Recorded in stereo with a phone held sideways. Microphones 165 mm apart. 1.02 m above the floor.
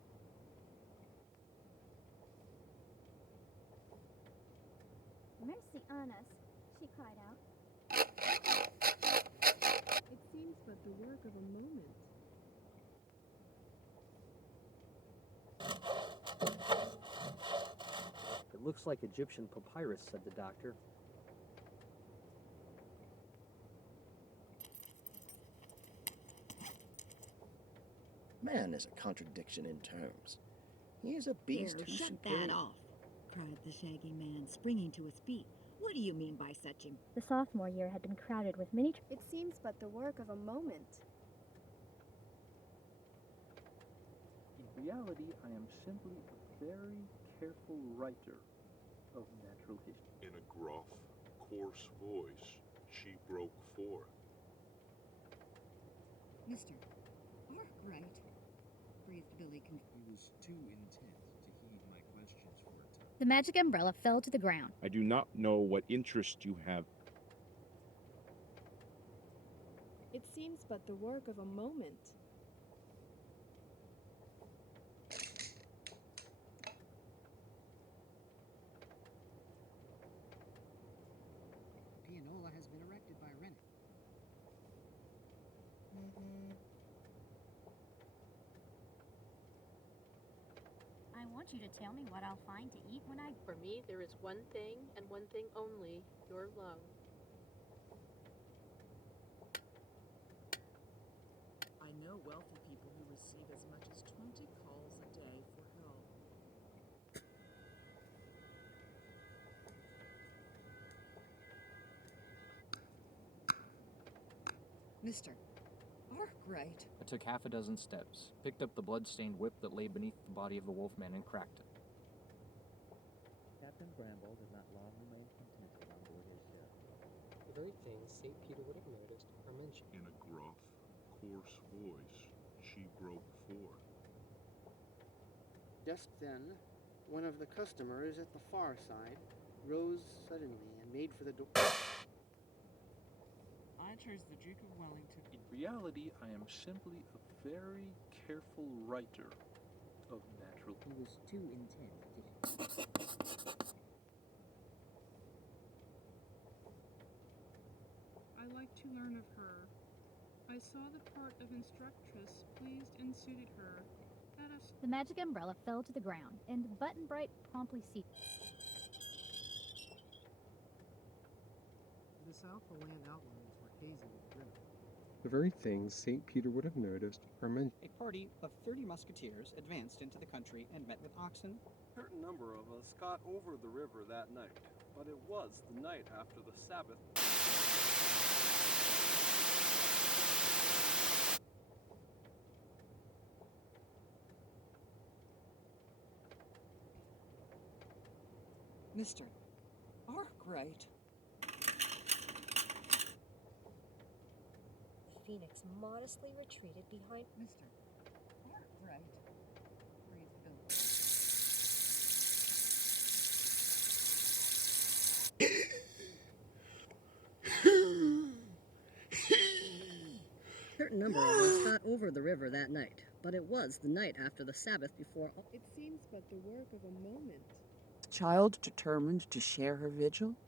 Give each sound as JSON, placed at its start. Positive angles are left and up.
{"t": 5.4, "sound": "a woman speaking", "side_deg": 20}
{"t": 7.9, "sound": "an alarm clock", "side_deg": -65}
{"t": 10.1, "sound": "a woman speaking", "side_deg": 70}
{"t": 15.6, "sound": "sawing", "side_deg": -30}
{"t": 18.5, "sound": "a man speaking", "side_deg": 15}
{"t": 24.6, "sound": "a zipper", "side_deg": 50}
{"t": 28.4, "sound": "a man speaking", "side_deg": -55}
{"t": 31.5, "sound": "a woman speaking", "side_deg": 45}
{"t": 37.2, "sound": "a woman speaking", "side_deg": 10}
{"t": 39.1, "sound": "a woman speaking", "side_deg": -15}
{"t": 44.6, "sound": "a man speaking", "side_deg": -15}
{"t": 50.2, "sound": "a man speaking", "side_deg": 5}
{"t": 56.5, "sound": "a woman speaking", "side_deg": 55}
{"t": 59.9, "sound": "a man speaking", "side_deg": 75}
{"t": 63.2, "sound": "a woman speaking", "side_deg": 55}
{"t": 64.8, "sound": "a man speaking", "side_deg": -45}
{"t": 70.1, "sound": "a woman speaking", "side_deg": 40}
{"t": 75.1, "sound": "crushing", "side_deg": -70}
{"t": 82.0, "sound": "a man speaking", "side_deg": 80}
{"t": 85.9, "sound": "a phone buzzing", "side_deg": 80}
{"t": 91.1, "sound": "a woman speaking", "side_deg": 10}
{"t": 93.5, "sound": "a woman speaking", "side_deg": 5}
{"t": 99.5, "sound": "a clunk", "side_deg": 65}
{"t": 101.8, "sound": "a woman speaking", "side_deg": 30}
{"t": 107.1, "sound": "an alarm", "side_deg": 80}
{"t": 112.7, "sound": "a clap", "side_deg": 65}
{"t": 115.0, "sound": "a woman speaking", "side_deg": 60}
{"t": 117.0, "sound": "a man speaking", "side_deg": 30}
{"t": 123.6, "sound": "a man speaking", "side_deg": 25}
{"t": 127.5, "sound": "a man speaking", "side_deg": -40}
{"t": 129.9, "sound": "a man speaking", "side_deg": 5}
{"t": 135.9, "sound": "a man speaking", "side_deg": 85}
{"t": 141.6, "sound": "a gunshot", "side_deg": 0}
{"t": 143.8, "sound": "a woman speaking", "side_deg": 55}
{"t": 145.3, "sound": "a man speaking", "side_deg": -5}
{"t": 150.8, "sound": "a man speaking", "side_deg": 80}
{"t": 152.4, "sound": "writing", "side_deg": -30}
{"t": 158.3, "sound": "a woman speaking", "side_deg": 75}
{"t": 164.8, "sound": "a woman speaking", "side_deg": -5}
{"t": 168.1, "sound": "a squeak", "side_deg": 50}
{"t": 172.2, "sound": "a man speaking", "side_deg": 20}
{"t": 175.2, "sound": "a man speaking", "side_deg": 75}
{"t": 177.8, "sound": "a man speaking", "side_deg": 40}
{"t": 182.0, "sound": "a man speaking", "side_deg": -15}
{"t": 187.2, "sound": "a hiss", "side_deg": -5}
{"t": 196.9, "sound": "a sliding door", "side_deg": 60}
{"t": 198.9, "sound": "a woman speaking", "side_deg": 40}
{"t": 201.4, "sound": "a dropped coin", "side_deg": -45}
{"t": 205.1, "sound": "a woman speaking", "side_deg": -35}
{"t": 207.4, "sound": "a woman speaking", "side_deg": 60}
{"t": 210.7, "sound": "a running tap", "side_deg": -80}
{"t": 215.4, "sound": "a gasp", "side_deg": -55}
{"t": 220.8, "sound": "a man speaking", "side_deg": 70}
{"t": 225.5, "sound": "a woman speaking", "side_deg": 50}
{"t": 228.0, "sound": "a woman speaking", "side_deg": -15}